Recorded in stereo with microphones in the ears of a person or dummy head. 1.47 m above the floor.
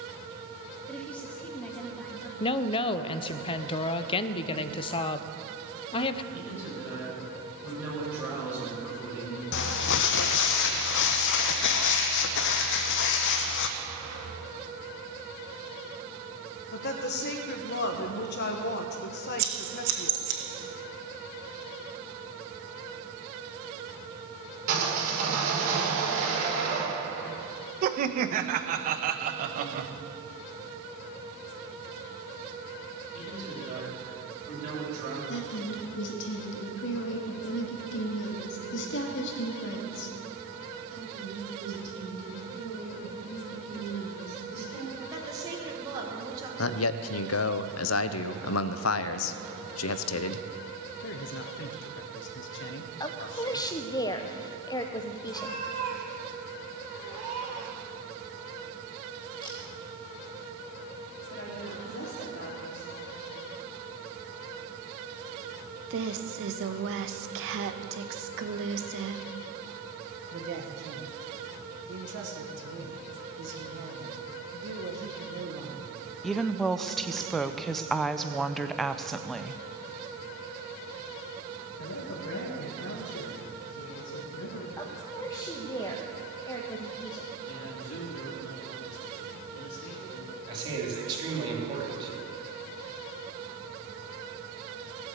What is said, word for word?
But if you succeed in identifying her... No, no, answered Pandora, again beginning to sob. I have... Even to the bed, with no one drowse on her footing. But that the sacred love in which I watch with sight perpetual. It is dark, with no one drowning. That night was attended in prayer by benedictine nuns, established in France. That night was attended in prayer by benedictine nuns, established... That the sacred love in which I... Not yet can you go, as I do, among the fires. She hesitated. Harry has not finished her breakfast, Miss Channing. Of course she's there. Eric was impatient. This is a West-kept exclusive. The Death King. You entrusted it to me. Is he ready? Do what he could no longer. Even whilst he spoke, his eyes wandered absently. Hello, Brandy. How is your... Of course she's there. Eric was impatient. They have resumed their original conversation in a stable room. I say it is extremely important.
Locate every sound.
0.9 s a woman speaking: 10° left (ahead or behind), 1.9 m
2.4 s a woman speaking: 30° left (ahead or behind), 0.6 m
6.3 s a man speaking: 10° right (ahead or behind), 6.5 m
9.5 s crumpling: 65° left (ahead or behind), 0.9 m
16.7 s a woman speaking: 55° left (ahead or behind), 1.5 m
19.4 s scissors: 85° right, 3 m
24.7 s sawing: 45° right (ahead or behind), 5 m
27.8 s laughter: 50° right (ahead or behind), 1.1 m
33.1 s a man speaking: 50° right (ahead or behind), 7 m
35.3 s a woman speaking: 65° left (ahead or behind), 2 m
40.9 s a woman speaking: 40° right (ahead or behind), 5 m
45.0 s a woman speaking: 25° right (ahead or behind), 1.6 m
46.6 s a man speaking: 80° left, 0.7 m
51.0 s a man speaking: 65° left (ahead or behind), 0.9 m
53.0 s a woman speaking: 20° left (ahead or behind), 1.0 m
55.2 s a cat meowing: 70° right (ahead or behind), 3.5 m
59.4 s a camera shutter: 20° left (ahead or behind), 3 m
61.3 s a woman speaking: 55° left (ahead or behind), 3.5 m
65.9 s a woman speaking: 70° right (ahead or behind), 1.1 m
70.3 s a man speaking: 60° right (ahead or behind), 1.5 m
76.2 s a woman speaking: centre (ahead or behind), 0.6 m
81.8 s a man speaking: 80° left, 1.9 m
84.8 s a woman speaking: 15° left (ahead or behind), 1.2 m
87.5 s a man speaking: 75° left (ahead or behind), 3.5 m
90.5 s a man speaking: 25° right (ahead or behind), 3 m